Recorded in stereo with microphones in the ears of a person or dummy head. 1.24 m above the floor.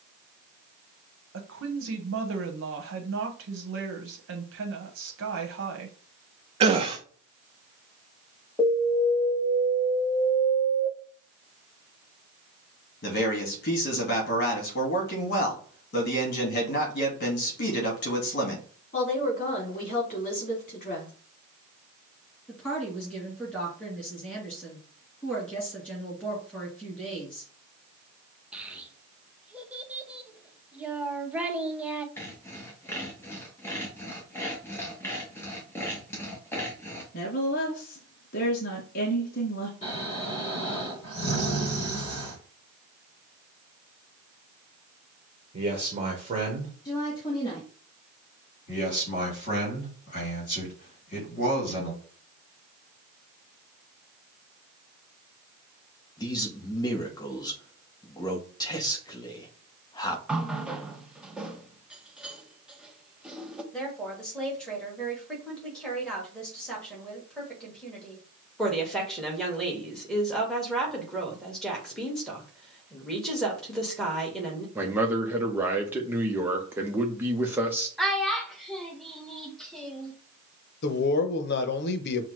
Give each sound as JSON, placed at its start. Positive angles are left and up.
{"t": 1.3, "sound": "a woman speaking", "side_deg": -60, "distance_m": 1.0}
{"t": 6.6, "sound": "a gasp", "side_deg": -25, "distance_m": 0.5}
{"t": 8.6, "sound": "an alarm", "side_deg": 20, "distance_m": 1.2}
{"t": 13.0, "sound": "a man speaking", "side_deg": 55, "distance_m": 1.8}
{"t": 18.9, "sound": "a woman speaking", "side_deg": 45, "distance_m": 2.5}
{"t": 22.5, "sound": "a woman speaking", "side_deg": 5, "distance_m": 2.5}
{"t": 28.5, "sound": "a child speaking", "side_deg": -5, "distance_m": 1.0}
{"t": 32.2, "sound": "sawing", "side_deg": 15, "distance_m": 1.0}
{"t": 37.1, "sound": "a woman speaking", "side_deg": 40, "distance_m": 0.7}
{"t": 39.8, "sound": "snoring", "side_deg": 40, "distance_m": 3.0}
{"t": 45.5, "sound": "a man speaking", "side_deg": -30, "distance_m": 0.9}
{"t": 46.9, "sound": "a woman speaking", "side_deg": 20, "distance_m": 0.9}
{"t": 48.7, "sound": "a man speaking", "side_deg": 45, "distance_m": 2.5}
{"t": 56.2, "sound": "a man speaking", "side_deg": 25, "distance_m": 0.9}
{"t": 60.3, "sound": "a running tap", "side_deg": 0, "distance_m": 0.6}
{"t": 63.7, "sound": "a woman speaking", "side_deg": 5, "distance_m": 1.6}
{"t": 68.6, "sound": "a woman speaking", "side_deg": 5, "distance_m": 1.3}
{"t": 74.8, "sound": "a man speaking", "side_deg": -10, "distance_m": 0.7}
{"t": 78.0, "sound": "a child speaking", "side_deg": 5, "distance_m": 0.5}
{"t": 80.8, "sound": "a man speaking", "side_deg": 60, "distance_m": 0.7}